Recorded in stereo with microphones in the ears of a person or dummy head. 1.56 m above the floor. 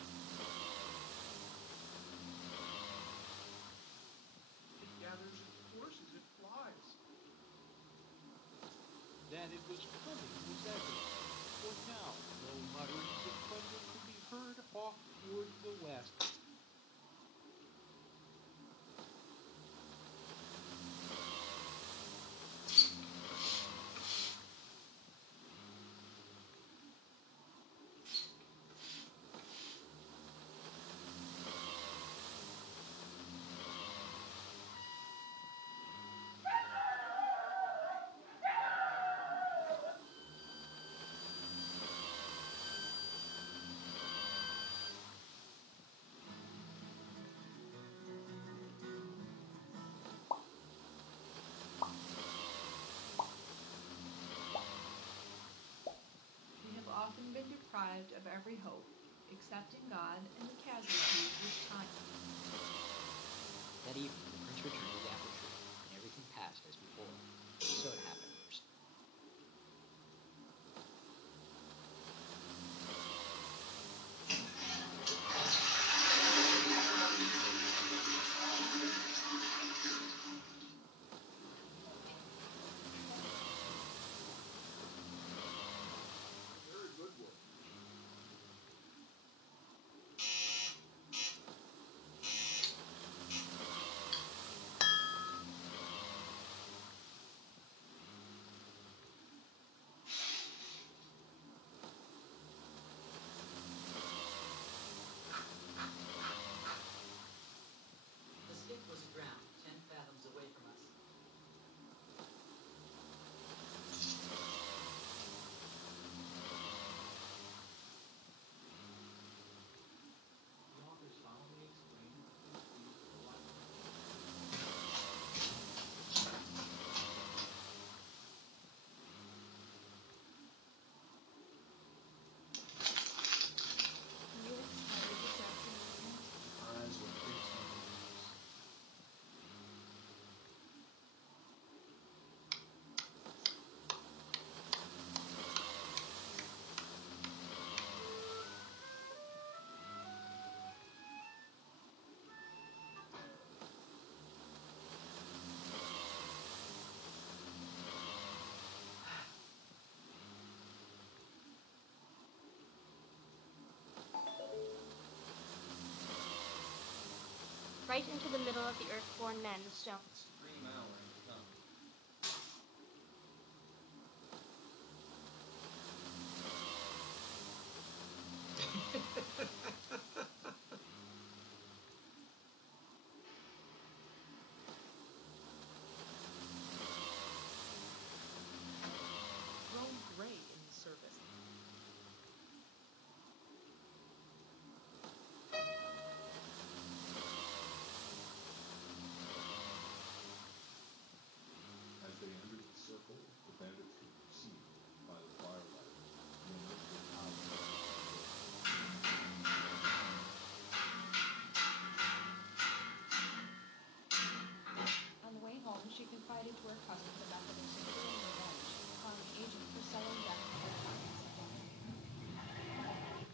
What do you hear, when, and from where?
4.8 s a woman speaking: 75° left (ahead or behind), 1.0 m
9.3 s a man speaking: 5° right (ahead or behind), 0.6 m
16.2 s breaking glass: 25° left (ahead or behind), 1.6 m
22.7 s a splash: 75° left (ahead or behind), 1.4 m
28.1 s a splash: 35° right (ahead or behind), 1.2 m
34.7 s a trumpet: 55° left (ahead or behind), 0.6 m
36.4 s a dog barking: 35° right (ahead or behind), 1.9 m
40.0 s a violin: 50° left (ahead or behind), 3.5 m
46.2 s a guitar: 70° right (ahead or behind), 0.9 m
50.3 s a pop: 40° left (ahead or behind), 0.6 m
56.6 s a woman speaking: 45° right (ahead or behind), 0.8 m
60.9 s crushing: 55° left (ahead or behind), 1.0 m
63.8 s a man speaking: 15° left (ahead or behind), 0.7 m
67.6 s a chime: 35° left (ahead or behind), 0.9 m
74.3 s a toilet flushing: centre (ahead or behind), 1.6 m
81.3 s footsteps: 50° left (ahead or behind), 3.5 m; by 86.4 s 5° right (ahead or behind), 2.5 m
86.5 s a man speaking: 40° left (ahead or behind), 4 m
90.2 s a doorbell: 40° left (ahead or behind), 1.5 m
92.6 s chewing: 5° left (ahead or behind), 1.4 m
94.8 s a chime: 75° left (ahead or behind), 0.5 m
100.1 s crushing: 40° left (ahead or behind), 2 m
105.3 s a clap: 50° right (ahead or behind), 1.4 m
108.4 s a man speaking: 65° right (ahead or behind), 4 m
113.9 s a dropped coin: 55° right (ahead or behind), 1.9 m
120.7 s a man speaking: 60° right (ahead or behind), 1.7 m
124.5 s running footsteps: 10° right (ahead or behind), 3 m; by 127.2 s 45° right (ahead or behind), 3.5 m
127.3 s a door slam: 20° right (ahead or behind), 1.6 m
132.5 s crumpling: 30° right (ahead or behind), 0.7 m
134.3 s a woman speaking: 45° left (ahead or behind), 1.3 m
136.4 s a man speaking: 15° left (ahead or behind), 2 m
142.5 s a clap: 50° right (ahead or behind), 1.0 m
148.0 s a flute: 65° right (ahead or behind), 1.6 m
153.1 s a gunshot: 20° left (ahead or behind), 2.5 m
159.0 s a gasp: 25° left (ahead or behind), 1.1 m
164.1 s a ringtone: 45° left (ahead or behind), 0.6 m
167.9 s a woman speaking: centre (ahead or behind), 0.5 m
170.1 s a man speaking: 55° right (ahead or behind), 2 m
172.2 s dishes clattering: 30° left (ahead or behind), 1.9 m
178.6 s a giggle: 10° right (ahead or behind), 0.7 m
183.2 s a drawer: 55° left (ahead or behind), 4.5 m
189.6 s a woman speaking: 85° right, 0.5 m
195.5 s a piano: 55° left (ahead or behind), 4 m
202.0 s a man speaking: 25° left (ahead or behind), 1.0 m
208.6 s hammering: 70° left (ahead or behind), 2 m
215.2 s a woman speaking: 35° left (ahead or behind), 0.8 m
220.5 s breathing: 50° left (ahead or behind), 2.5 m